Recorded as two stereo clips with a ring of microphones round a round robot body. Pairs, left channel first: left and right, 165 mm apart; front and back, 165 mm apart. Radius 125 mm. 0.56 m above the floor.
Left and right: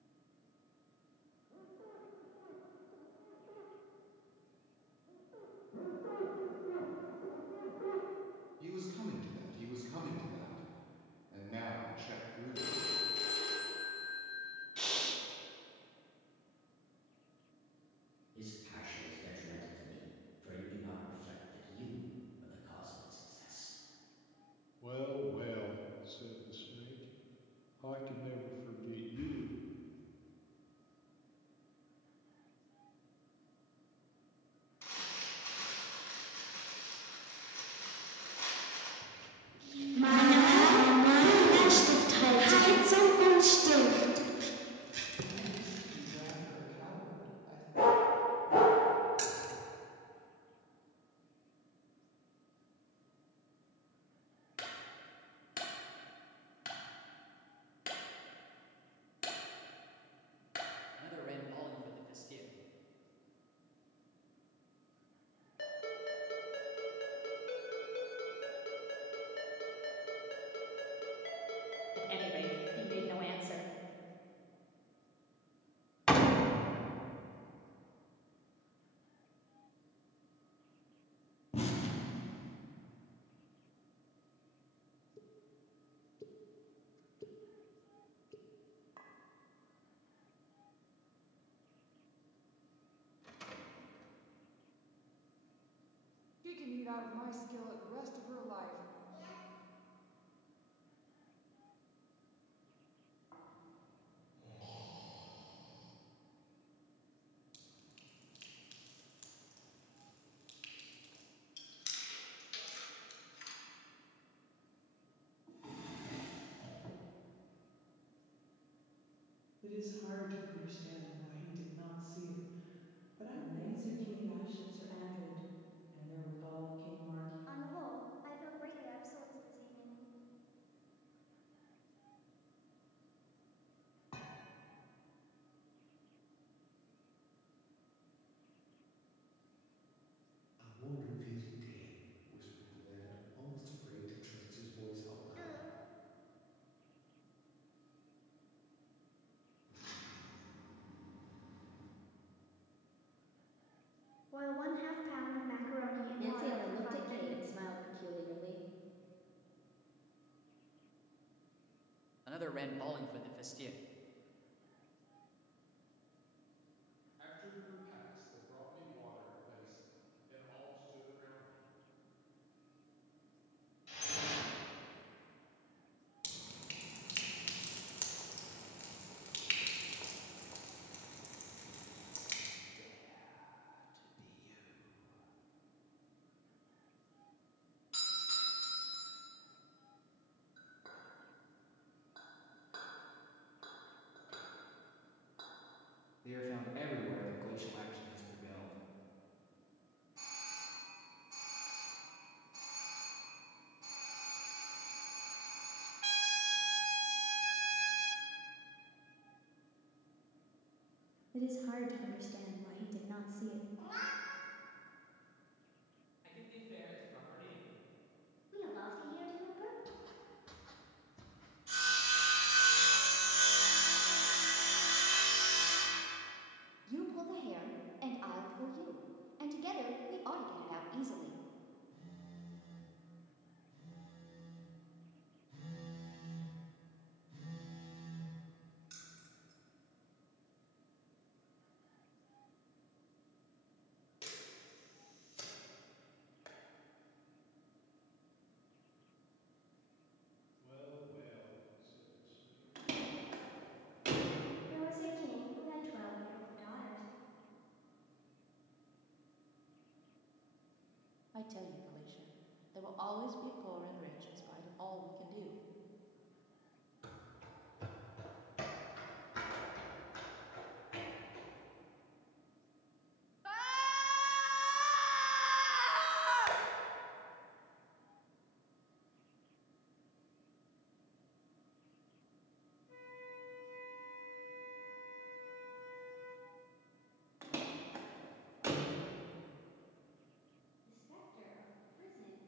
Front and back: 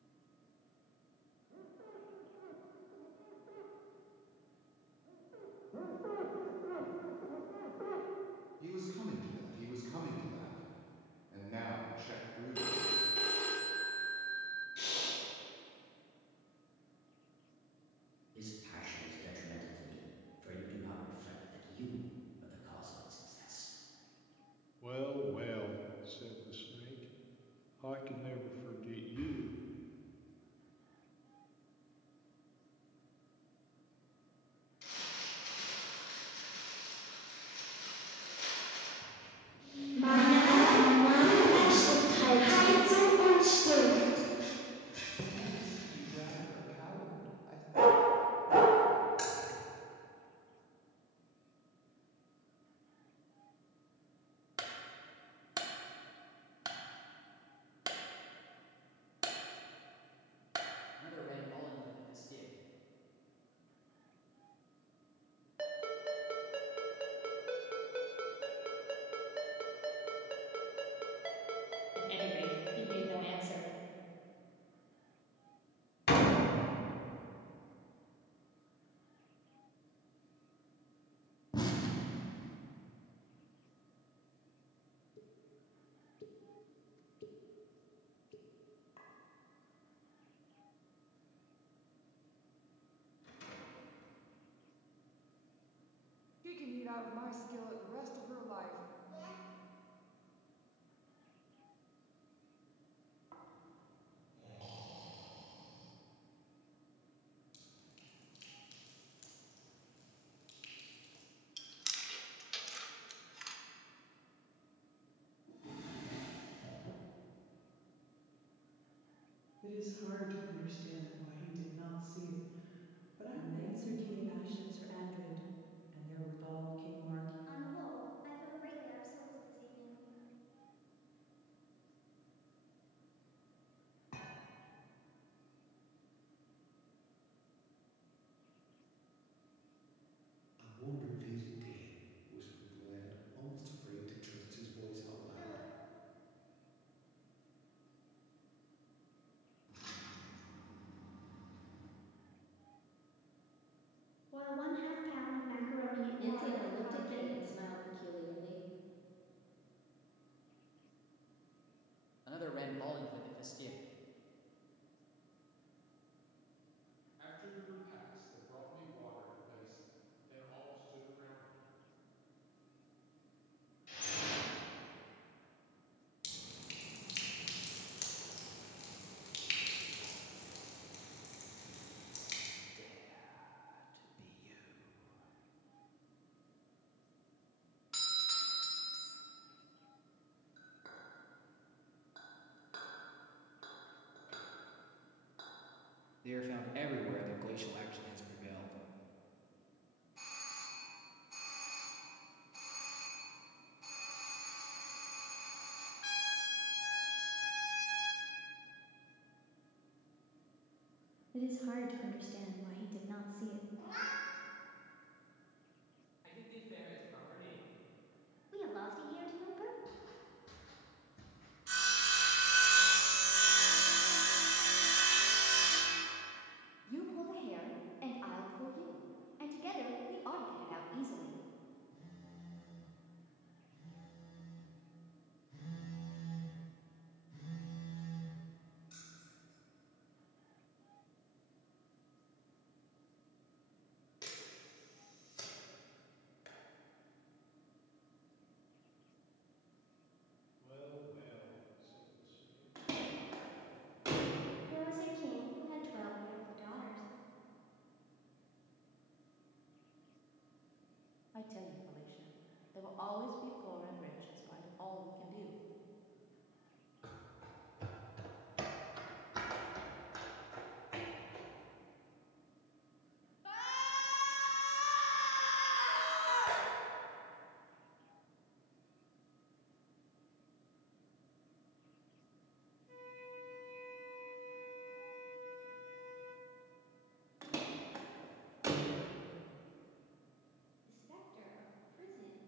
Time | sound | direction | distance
1.5 | a squeak | 160° right | 0.7 m
5.7 | a squeak | 90° left | 1.8 m
8.6 | a man speaking | 125° right | 0.9 m
12.6 | a phone ringing | 80° left | 0.7 m
14.8 | breathing | 5° left | 0.8 m
18.4 | a man speaking | 150° left | 1.8 m
24.8 | a man speaking | 75° left | 0.7 m
29.2 | breathing | 80° left | 0.8 m
34.8 | crumpling | 15° left | 1.5 m
39.0 | a cupboard door | 90° right | 0.6 m
45.3 | a woman speaking | 95° right | 1.4 m
47.7 | a dog barking | 145° left | 2.0 m
49.2 | keys jangling | 85° right | 0.6 m
54.6 | a clunk | 115° left | 0.9 m
61.0 | a man speaking | 70° right | 1.1 m
65.6 | a ringtone | 100° left | 1.1 m
72.0 | a woman speaking | 15° left | 1.2 m
76.1 | a door slam | 5° left | 0.9 m
81.5 | an explosion | 55° left | 0.8 m
85.2 | a pop | 20° left | 0.5 m
89.0 | a clink | 35° right | 0.8 m
93.2 | a rattle | straight ahead | 1.0 m
96.4 | a woman speaking | 130° right | 0.6 m
99.0 | a child speaking | 100° left | 1.3 m
103.3 | snoring | 145° left | 1.2 m
107.5 | dripping | 10° left | 1.9 m
111.6 | chewing | 90° left | 0.8 m
115.5 | a drawer | 10° left | 1.9 m
119.6 | a woman speaking | 155° right | 1.6 m
123.4 | a woman speaking | 160° left | 1.6 m
127.5 | a woman speaking | 20° left | 1.2 m
134.1 | a thud | 35° left | 0.9 m
140.6 | a man speaking | 150° left | 1.7 m
145.3 | a child speaking | 5° right | 0.6 m
149.7 | a splash | 85° left | 2 m
154.3 | a woman speaking | 25° left | 1.4 m
156.2 | a woman speaking | 25° right | 0.7 m
162.3 | a man speaking | 5° right | 0.6 m
167.2 | a man speaking | 135° right | 1.6 m
173.9 | dripping | 40° left | 1.2 m
176.2 | dripping | 10° left | 1.1 m
182.8 | whispering | 125° left | 0.8 m
187.9 | a doorbell | 90° left | 1.7 m
190.6 | a clink | 145° right | 1.0 m
196.2 | a man speaking | 160° left | 0.9 m
200.2 | a doorbell | 95° right | 1.2 m
206.0 | a trumpet | 35° right | 0.5 m
211.3 | a woman speaking | 120° right | 0.7 m
213.8 | a cat meowing | 40° left | 1.9 m
216.2 | a man speaking | 70° left | 2.5 m
218.5 | a woman speaking | 90° left | 1.9 m
219.8 | footsteps | 50° right | 1.3 m
221.7 | sawing | 155° right | 1.2 m
226.9 | a woman speaking | 60° right | 0.8 m
231.9 | a phone buzzing | 55° right | 1.5 m
238.9 | keys jangling | 70° right | 1.5 m
244.2 | a camera shutter | 55° left | 1.4 m
246.5 | tapping | 20° left | 1.3 m
250.6 | a man speaking | 75° left | 2.5 m
252.8 | a door slam | 115° right | 0.7 m
254.7 | a woman speaking | 150° left | 1.2 m
261.3 | a woman speaking | 60° right | 0.6 m
267.0 | running footsteps | 95° right | 0.9 m
273.4 | a shout | 10° right | 0.7 m
276.5 | tapping | 70° right | 1.9 m
282.9 | a flute | 90° left | 2.5 m
287.4 | a door slam | 140° right | 0.6 m
290.9 | a woman speaking | 140° left | 1.1 m